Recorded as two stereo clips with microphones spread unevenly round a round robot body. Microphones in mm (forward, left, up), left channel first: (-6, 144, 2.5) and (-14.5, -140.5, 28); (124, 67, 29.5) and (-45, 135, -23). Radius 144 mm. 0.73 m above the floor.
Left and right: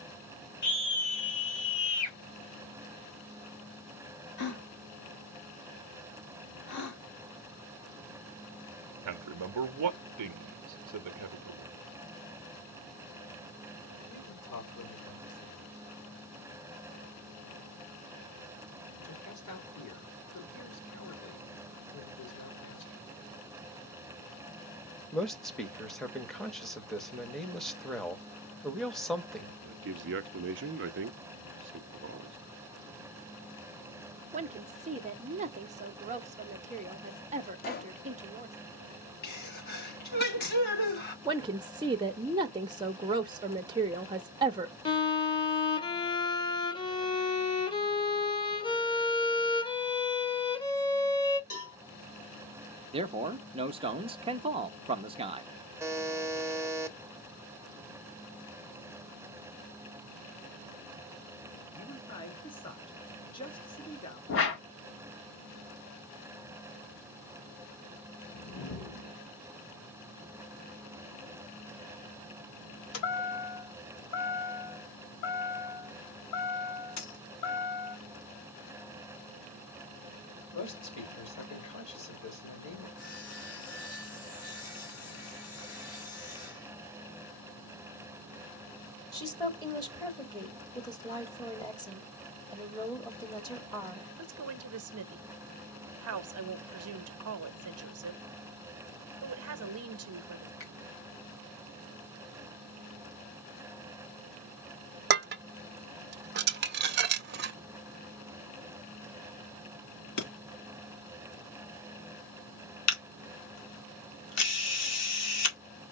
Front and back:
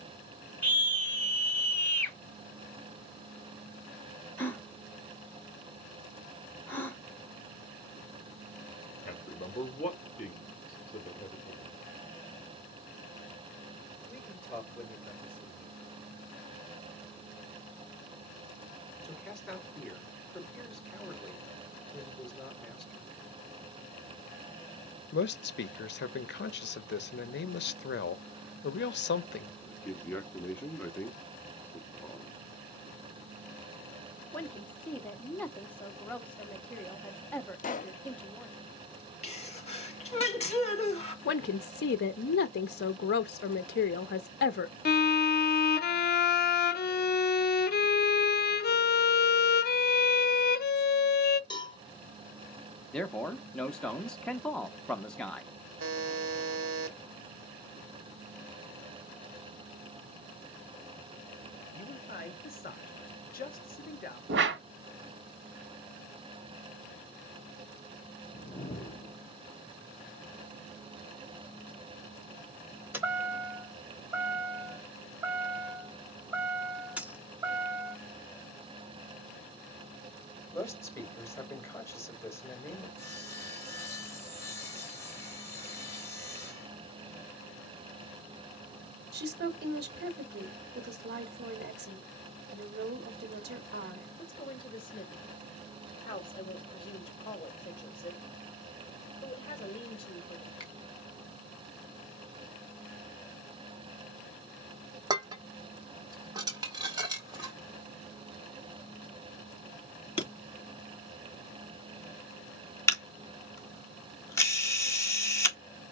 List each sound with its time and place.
0.6 s a scream: 65° left, 3.5 m
4.4 s a gasp: 65° left, 2 m
9.1 s a man speaking: 100° right, 0.7 m
14.1 s a man speaking: 65° left, 3.5 m
19.0 s a man speaking: 70° left, 3 m
25.1 s a man speaking: 5° left, 0.7 m
29.6 s a man speaking: 120° right, 0.5 m
34.3 s a woman speaking: 135° right, 0.6 m
37.6 s a pop: 35° left, 0.5 m
39.2 s a sneeze: 40° left, 2 m
41.2 s a woman speaking: 20° right, 0.5 m
44.9 s a violin: 10° left, 0.6 m
51.5 s a cowbell: 50° left, 3.5 m
52.9 s a man speaking: 145° right, 0.6 m
55.8 s a buzzer: 170° right, 0.6 m
61.7 s a man speaking: 20° left, 1.5 m
64.3 s a whoosh: 135° left, 1.1 m
68.3 s a whoosh: 45° left, 1.2 m
72.9 s a chime: 85° left, 1.5 m
77.0 s a dropped coin: 70° left, 1.6 m
80.5 s a man speaking: 55° left, 3.5 m
83.0 s sawing: 60° left, 3 m
89.1 s a woman speaking: 165° left, 1.1 m
94.2 s a woman speaking: 100° right, 0.8 m
100.6 s a finger snap: 45° left, 3 m
105.1 s dishes clattering: 145° right, 0.6 m
110.2 s breaking glass: 40° left, 3.5 m
112.9 s a camera shutter: 60° left, 1.8 m